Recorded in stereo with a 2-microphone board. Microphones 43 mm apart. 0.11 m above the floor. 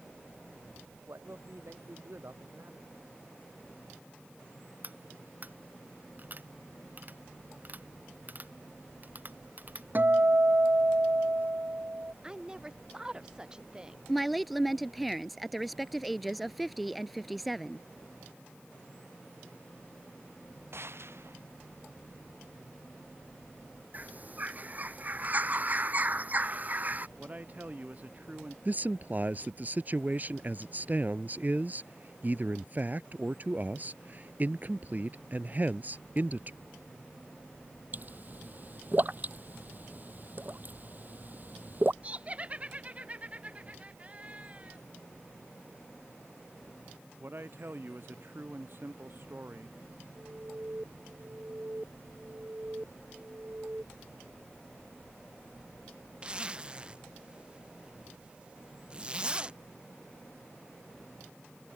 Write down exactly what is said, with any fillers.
quậy vô khi đánh tin chưa đó Việt Nam such a thing. My late lamented parents at the respective ages of fifty and fifty-seven. What I tell you is a true and this implies that the situation as it stands is, either in fact or to us, incomplete and hence indeterminate. What I tell you is a true and simple story.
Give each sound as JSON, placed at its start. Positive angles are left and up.
{"t": 1.1, "sound": "a man speaking", "side_deg": -85}
{"t": 4.8, "sound": "cutlery clinking", "side_deg": -40}
{"t": 9.9, "sound": "a guitar", "side_deg": -50}
{"t": 12.2, "sound": "a woman speaking", "side_deg": -15}
{"t": 14.1, "sound": "a woman speaking", "side_deg": 0}
{"t": 20.7, "sound": "a gunshot", "side_deg": -65}
{"t": 23.9, "sound": "a bird", "side_deg": -40}
{"t": 27.2, "sound": "a man speaking", "side_deg": -35}
{"t": 28.6, "sound": "a man speaking", "side_deg": -40}
{"t": 37.9, "sound": "a pop", "side_deg": -45}
{"t": 42.0, "sound": "laughter", "side_deg": -30}
{"t": 47.2, "sound": "a man speaking", "side_deg": -55}
{"t": 50.1, "sound": "an alarm", "side_deg": -60}
{"t": 56.2, "sound": "a zipper", "side_deg": -20}